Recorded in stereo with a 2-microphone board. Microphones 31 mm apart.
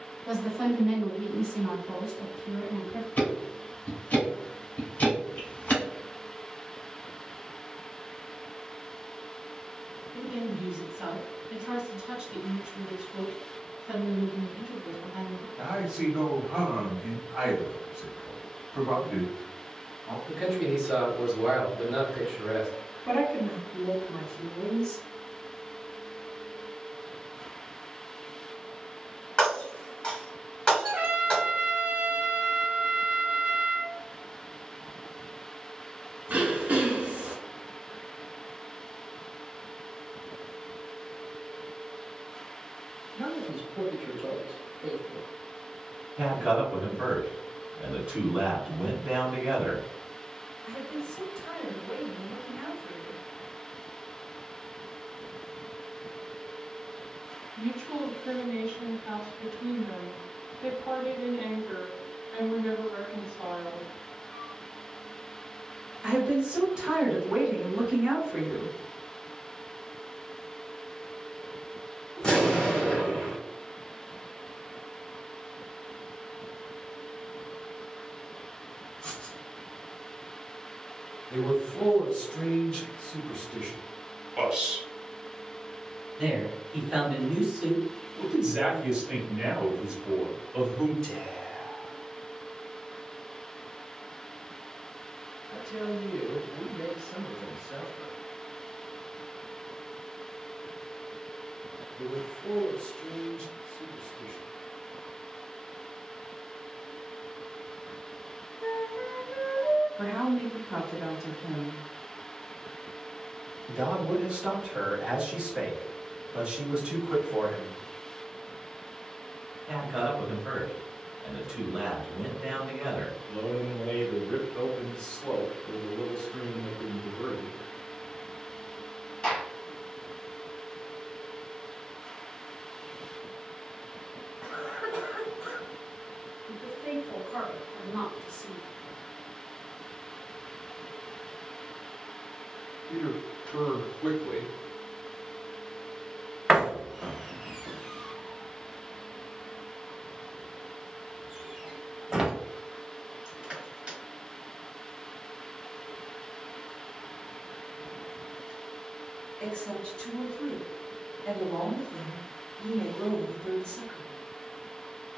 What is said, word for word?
was the fundamentally easy not host of pure and encrypted. Within the views itself, it tries to touch the image with its quote, cleverly moving intervals behind the I see no harm in either, provided. Well, the country he saw was wild, but not picturesque. But I could not look my feelings. None of his portraitures always faithful. Cam caught up with him first, and the two lads went down together. I have been so tired of waiting and looking out for you. Mutual recrimination passed between them. They parted in anger and were never reconciled. I have been so tired of waiting and looking out for you. They were full of strange superstition. Us. There, he found a new suit. What did Zacchaeus think now of his boy? Of who dare? I tell you, we make some of them suffer. They were full of strange superstition. For how many the confidant of him? God would have stopped her as she spake, but she was too quick for him. Cam caught up with him first, and the two lads went down together. Lonely, the ripped open slope where the little stream had been diverted. The faithful carpet had not deceived. Peter turned quickly. Except two or three, and along with them, you may grow the third sucker.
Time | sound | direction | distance
0.3 | a woman speaking | 5° left (ahead or behind) | 1.0 m
3.2 | ticking | 60° left (ahead or behind) | 1.0 m
10.1 | a woman speaking | 15° right (ahead or behind) | 1.1 m
15.6 | a man speaking | 25° right (ahead or behind) | 1.6 m
20.3 | a man speaking | 15° right (ahead or behind) | 1.4 m
23.1 | a woman speaking | 10° left (ahead or behind) | 2.0 m
29.4 | breaking glass | 30° left (ahead or behind) | 1.4 m
30.8 | a trumpet | 60° right (ahead or behind) | 0.6 m
36.3 | throat clearing | 65° right (ahead or behind) | 0.9 m
43.1 | a man speaking | 20° right (ahead or behind) | 1.0 m
46.2 | a man speaking | 35° right (ahead or behind) | 1.9 m
50.7 | a woman speaking | 20° left (ahead or behind) | 1.0 m
57.6 | a woman speaking | 10° left (ahead or behind) | 1.6 m
64.3 | a flute | 35° right (ahead or behind) | 1.4 m
66.0 | a woman speaking | 35° right (ahead or behind) | 1.2 m
72.2 | an explosion | 25° left (ahead or behind) | 1.3 m
79.0 | writing | 25° left (ahead or behind) | 1.9 m
81.3 | a man speaking | 25° left (ahead or behind) | 1.8 m
84.4 | a man speaking | 20° right (ahead or behind) | 1.0 m
86.2 | a man speaking | 25° right (ahead or behind) | 1.5 m
88.2 | a man speaking | 25° right (ahead or behind) | 1.0 m
91.0 | whispering | 25° left (ahead or behind) | 1.5 m
95.5 | a woman speaking | centre (ahead or behind) | 1.1 m
102.0 | a man speaking | 25° left (ahead or behind) | 1.0 m
108.6 | a flute | 35° left (ahead or behind) | 0.6 m
110.0 | a woman speaking | 15° right (ahead or behind) | 1.5 m
113.7 | a man speaking | 25° right (ahead or behind) | 1.3 m
119.7 | a man speaking | 20° right (ahead or behind) | 0.9 m
123.3 | a man speaking | 25° left (ahead or behind) | 1.0 m
129.2 | a gunshot | 25° left (ahead or behind) | 1.1 m
134.4 | a cough | 10° left (ahead or behind) | 1.5 m
136.5 | a woman speaking | 20° left (ahead or behind) | 1.8 m
142.9 | a man speaking | 35° left (ahead or behind) | 1.1 m
146.5 | a door slam | 20° right (ahead or behind) | 0.6 m
153.2 | crushing | 35° right (ahead or behind) | 1.6 m
159.4 | a woman speaking | 20° left (ahead or behind) | 1.5 m